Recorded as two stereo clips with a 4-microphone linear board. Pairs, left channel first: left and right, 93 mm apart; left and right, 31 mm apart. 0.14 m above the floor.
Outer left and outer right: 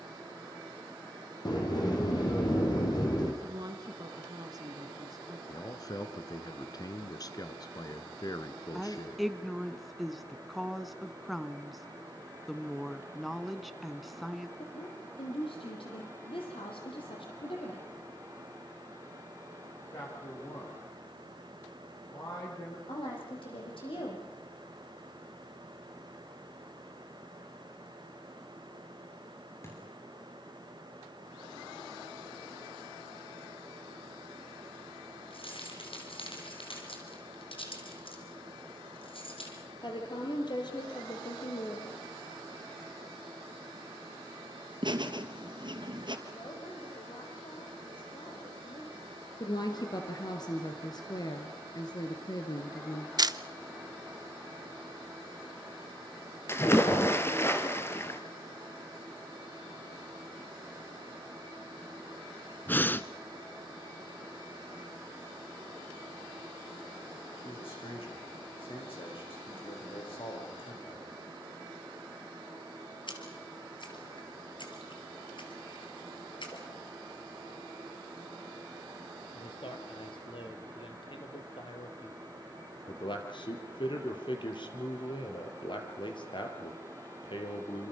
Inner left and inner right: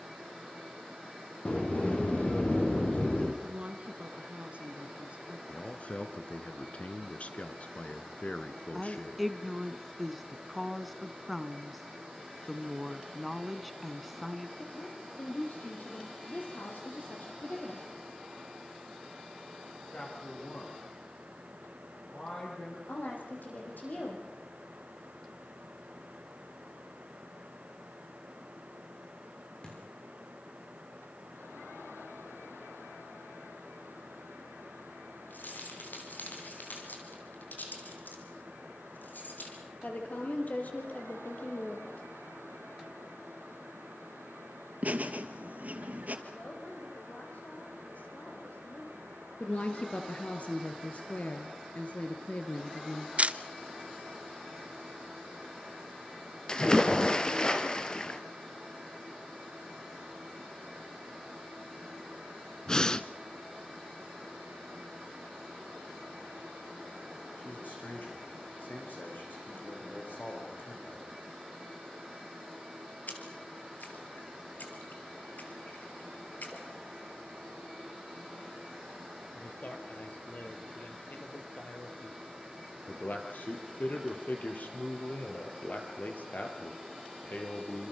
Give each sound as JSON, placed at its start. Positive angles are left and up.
{"t": 1.4, "sound": "a sliding door", "side_deg": 50, "distance_m": 5.0}
{"t": 3.4, "sound": "a woman speaking", "side_deg": -45, "distance_m": 2.0}
{"t": 5.5, "sound": "a man speaking", "side_deg": 45, "distance_m": 1.5}
{"t": 8.8, "sound": "a woman speaking", "side_deg": 0, "distance_m": 1.2}
{"t": 14.6, "sound": "a woman speaking", "side_deg": 70, "distance_m": 5.5}
{"t": 19.9, "sound": "a man speaking", "side_deg": 50, "distance_m": 9.5}
{"t": 22.9, "sound": "a woman speaking", "side_deg": 70, "distance_m": 8.5}
{"t": 29.6, "sound": "a thud", "side_deg": 30, "distance_m": 7.5}
{"t": 35.3, "sound": "keys jangling", "side_deg": 75, "distance_m": 4.5}
{"t": 39.8, "sound": "a woman speaking", "side_deg": 55, "distance_m": 5.0}
{"t": 44.8, "sound": "laughter", "side_deg": -55, "distance_m": 2.5}
{"t": 46.3, "sound": "a woman speaking", "side_deg": 60, "distance_m": 8.0}
{"t": 49.4, "sound": "a woman speaking", "side_deg": 50, "distance_m": 3.0}
{"t": 53.2, "sound": "a camera shutter", "side_deg": -45, "distance_m": 0.6}
{"t": 56.5, "sound": "a splash", "side_deg": 25, "distance_m": 2.0}
{"t": 62.7, "sound": "breathing", "side_deg": 20, "distance_m": 0.8}
{"t": 67.4, "sound": "a man speaking", "side_deg": 80, "distance_m": 9.0}
{"t": 73.1, "sound": "a splash", "side_deg": 60, "distance_m": 3.5}
{"t": 79.3, "sound": "a man speaking", "side_deg": 65, "distance_m": 3.0}
{"t": 82.9, "sound": "a man speaking", "side_deg": 60, "distance_m": 4.5}